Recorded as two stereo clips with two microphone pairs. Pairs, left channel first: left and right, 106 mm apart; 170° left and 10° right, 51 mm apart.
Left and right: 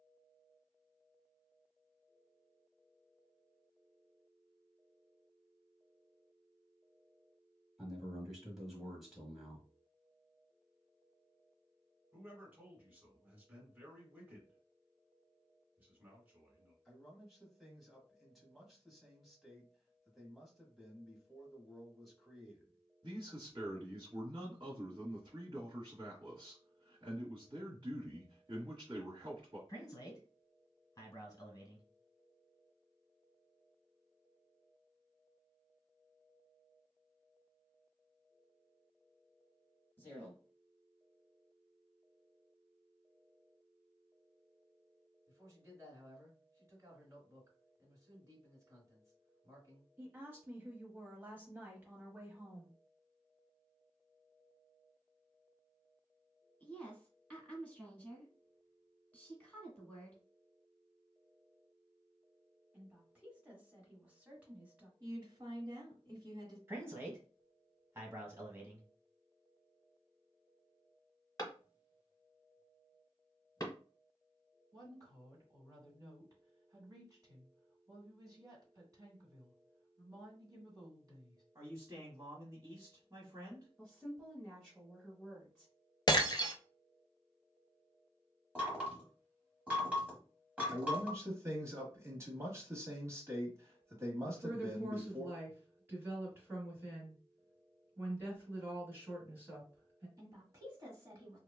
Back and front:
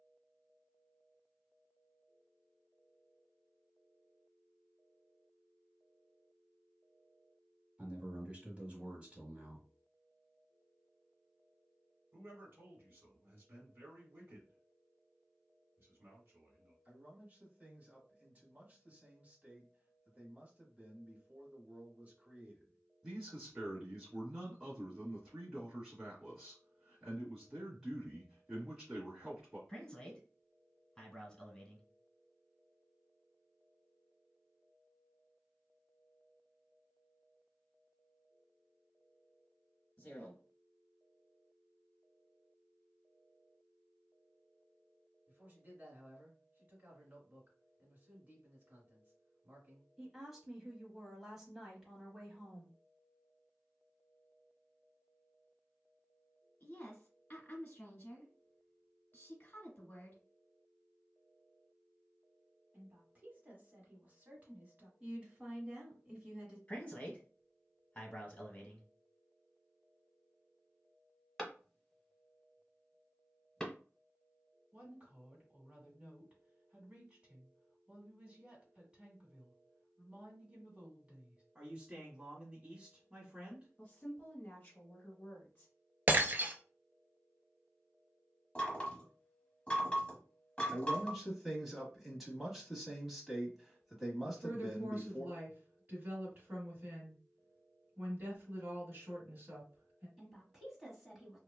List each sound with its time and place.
7.8 s a man speaking: 15° right, 1.3 m
12.1 s a man speaking: 25° right, 1.4 m
16.9 s a man speaking: 5° right, 1.2 m
23.0 s a man speaking: 90° right, 1.6 m
29.7 s a man speaking: 105° left, 1.6 m
40.0 s a man speaking: 150° left, 1.1 m
45.3 s a man speaking: 50° right, 1.7 m
50.0 s a woman speaking: 90° right, 1.0 m
56.6 s a woman speaking: 165° left, 1.1 m
62.7 s a woman speaking: 25° right, 1.4 m
65.0 s a woman speaking: 75° right, 1.6 m
66.7 s a man speaking: 140° right, 1.4 m
71.4 s a clap: 95° left, 1.1 m
74.7 s a woman speaking: 65° right, 2.0 m
81.5 s a man speaking: 60° right, 1.4 m
83.8 s a woman speaking: 165° right, 1.0 m
86.1 s breaking glass: 40° left, 0.6 m
88.5 s knocking: 145° right, 1.1 m
90.7 s a man speaking: 95° right, 1.0 m
94.3 s a woman speaking: 35° right, 1.6 m
100.2 s a woman speaking: 85° right, 1.2 m